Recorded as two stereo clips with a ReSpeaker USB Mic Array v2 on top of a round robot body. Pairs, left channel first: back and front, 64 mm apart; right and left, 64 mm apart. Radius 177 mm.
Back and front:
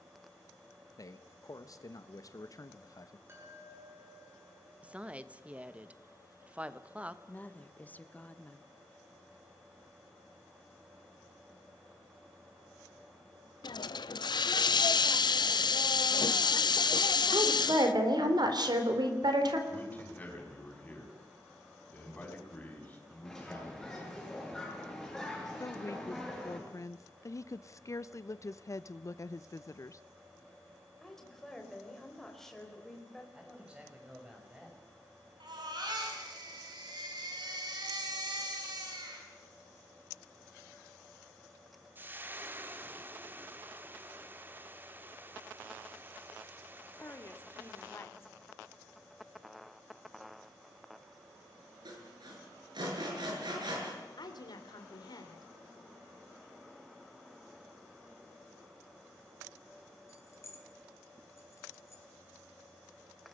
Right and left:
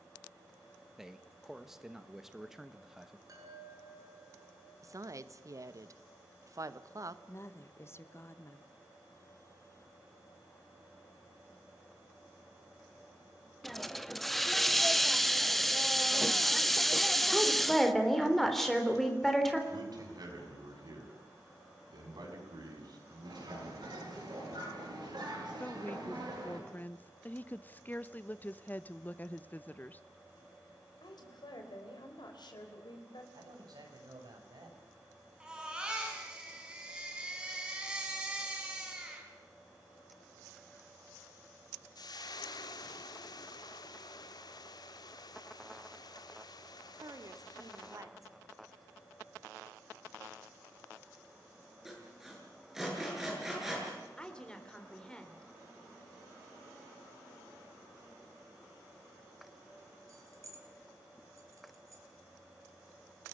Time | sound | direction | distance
1.0 | a man speaking | 175° left | 1.3 m
3.3 | a chime | 55° left | 7.5 m
4.8 | a woman speaking | 65° left | 1.2 m
7.3 | a woman speaking | 125° right | 1.3 m
13.6 | a hiss | straight behind | 0.7 m
17.3 | a woman speaking | 5° right | 4 m
19.7 | a man speaking | 110° left | 6.5 m
23.2 | a bird | 95° left | 9 m
25.6 | a woman speaking | 150° right | 0.7 m
31.0 | a woman speaking | 95° right | 4 m
33.3 | a man speaking | 75° left | 6.5 m
35.4 | a baby crying | 10° left | 6 m
42.0 | frying | 65° right | 0.7 m
47.0 | a woman speaking | 125° left | 2 m
51.9 | sawing | 5° left | 7.5 m
54.2 | a woman speaking | 170° right | 3.5 m
60.1 | keys jangling | 130° left | 2.5 m